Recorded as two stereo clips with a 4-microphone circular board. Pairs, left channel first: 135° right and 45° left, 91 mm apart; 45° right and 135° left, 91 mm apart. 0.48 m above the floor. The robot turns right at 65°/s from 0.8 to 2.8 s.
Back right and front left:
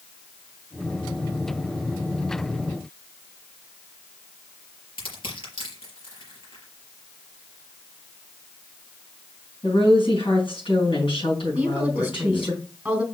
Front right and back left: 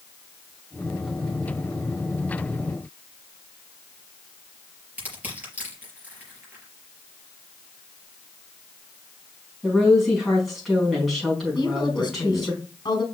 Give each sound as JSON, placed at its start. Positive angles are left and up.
{"t": 5.0, "sound": "crushing", "azimuth_deg": -150, "distance_m": 4.5}
{"t": 9.6, "sound": "a woman speaking", "azimuth_deg": -135, "distance_m": 4.5}
{"t": 11.6, "sound": "a woman speaking", "azimuth_deg": -40, "distance_m": 1.7}